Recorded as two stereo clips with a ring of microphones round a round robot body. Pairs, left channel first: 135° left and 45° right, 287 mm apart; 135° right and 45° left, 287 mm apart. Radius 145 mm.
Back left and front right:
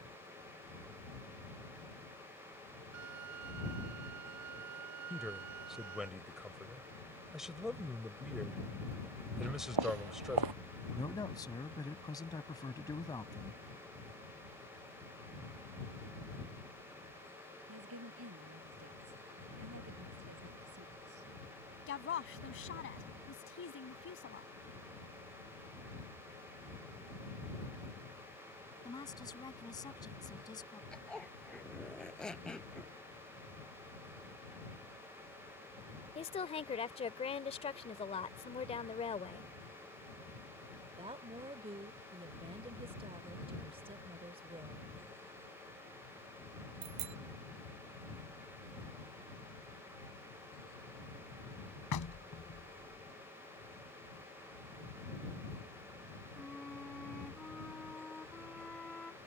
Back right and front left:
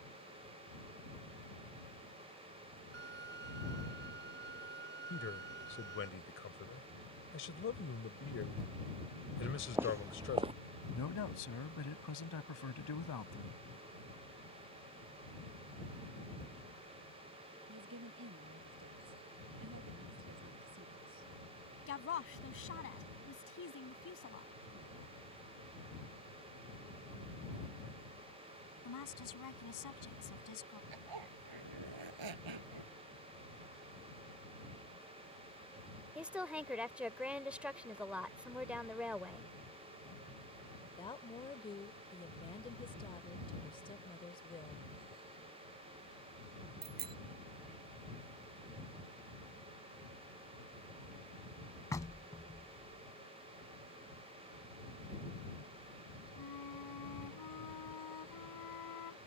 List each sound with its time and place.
2.9 s a violin: 10° right
5.1 s a man speaking: 135° right
9.4 s footsteps: 40° right; by 10.5 s 25° right
10.9 s a man speaking: 150° right
17.7 s a woman speaking: 5° right
21.9 s a woman speaking: straight behind
28.8 s a woman speaking: 150° right
30.9 s a zipper: 45° left
36.1 s a woman speaking: 125° left
40.8 s a woman speaking: 85° right
46.8 s a bicycle bell: 15° right
51.9 s knocking: 145° left
56.4 s a flute: 140° right